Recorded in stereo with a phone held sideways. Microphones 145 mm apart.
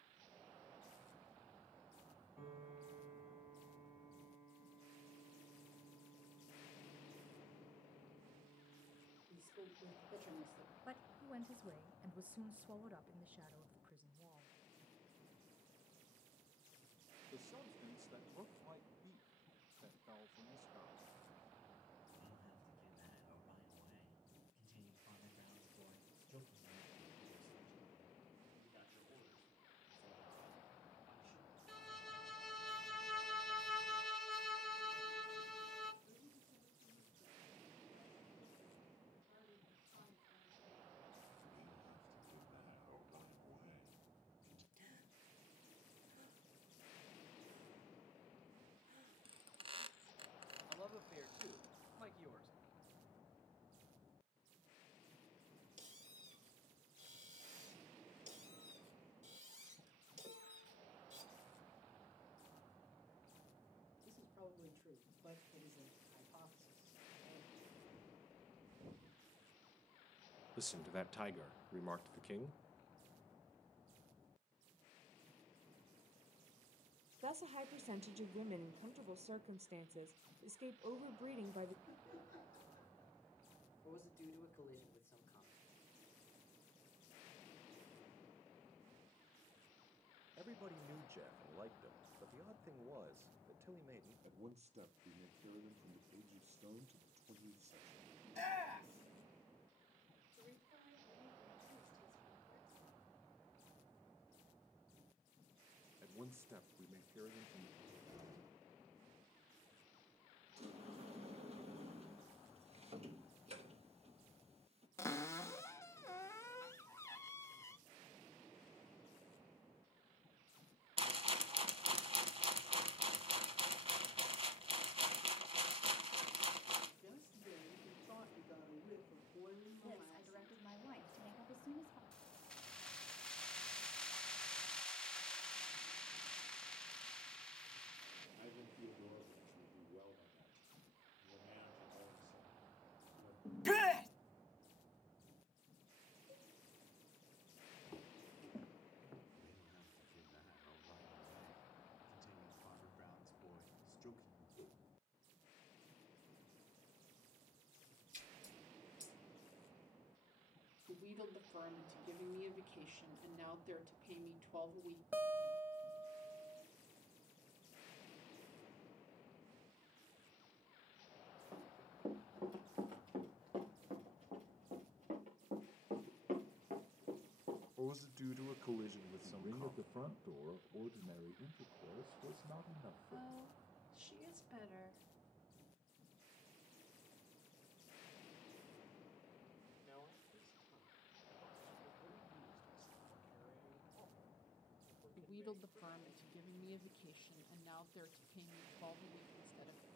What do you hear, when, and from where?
2.4 s a piano: 15° right (ahead or behind), 6 m
9.3 s a woman speaking: 70° right (ahead or behind), 2.5 m
10.8 s a woman speaking: 10° right (ahead or behind), 0.8 m
17.3 s a man speaking: 25° right (ahead or behind), 0.9 m
22.1 s a man speaking: 80° right, 7.5 m
28.5 s a man speaking: 45° right (ahead or behind), 6.5 m
31.7 s a violin: centre (ahead or behind), 1.1 m
36.0 s a woman speaking: 80° right, 7.5 m
41.4 s a man speaking: 45° right (ahead or behind), 2.5 m
44.7 s a gasp: 75° right (ahead or behind), 1.6 m
49.2 s a squeak: 40° right (ahead or behind), 0.5 m
50.7 s a man speaking: 5° right (ahead or behind), 1.4 m
55.8 s a squeak: 60° right (ahead or behind), 3 m
60.2 s a piano: 35° right (ahead or behind), 2.0 m
64.0 s a man speaking: 20° right (ahead or behind), 2 m
67.5 s breathing: 65° right (ahead or behind), 6.5 m
70.6 s a man speaking: centre (ahead or behind), 0.7 m
77.2 s a woman speaking: 50° right (ahead or behind), 0.7 m
81.8 s laughter: 80° right, 6.5 m
83.8 s a man speaking: 15° left (ahead or behind), 3 m
90.4 s a man speaking: 20° right (ahead or behind), 0.7 m
94.2 s a man speaking: 50° right (ahead or behind), 0.9 m
98.2 s a shout: 50° right (ahead or behind), 5.5 m
100.4 s a woman speaking: 80° right, 9 m
106.0 s a man speaking: 15° right (ahead or behind), 0.8 m
107.8 s a cupboard door: 25° right (ahead or behind), 1.4 m
110.6 s a sliding door: 50° right (ahead or behind), 1.3 m
115.0 s a cupboard door: 20° left (ahead or behind), 0.5 m
121.0 s a rattle: 40° right (ahead or behind), 1.0 m
127.0 s a woman speaking: 10° left (ahead or behind), 2 m
129.8 s a woman speaking: 10° left (ahead or behind), 2 m
132.1 s keys jangling: 5° left (ahead or behind), 0.8 m
138.4 s a man speaking: 65° right (ahead or behind), 2 m
143.4 s a shout: centre (ahead or behind), 0.9 m
146.3 s a cowbell: 75° right (ahead or behind), 4.5 m
147.9 s footsteps: 5° left (ahead or behind), 1.6 m; by 149.2 s 15° right (ahead or behind), 0.9 m
149.3 s a man speaking: 25° left (ahead or behind), 2 m
154.6 s a whoosh: 50° left (ahead or behind), 1.2 m
158.1 s a splash: 65° right (ahead or behind), 3.5 m
160.9 s a woman speaking: 65° right (ahead or behind), 2.0 m
165.1 s a guitar: 15° right (ahead or behind), 0.7 m
171.5 s running footsteps: 20° right (ahead or behind), 6 m; by 177.7 s 80° right, 6.5 m
177.8 s a man speaking: 20° right (ahead or behind), 0.6 m
179.2 s a man speaking: 35° right (ahead or behind), 0.8 m
183.1 s a woman speaking: 5° right (ahead or behind), 1.9 m
189.8 s a man speaking: 5° left (ahead or behind), 2.5 m
195.2 s a woman speaking: 35° left (ahead or behind), 0.6 m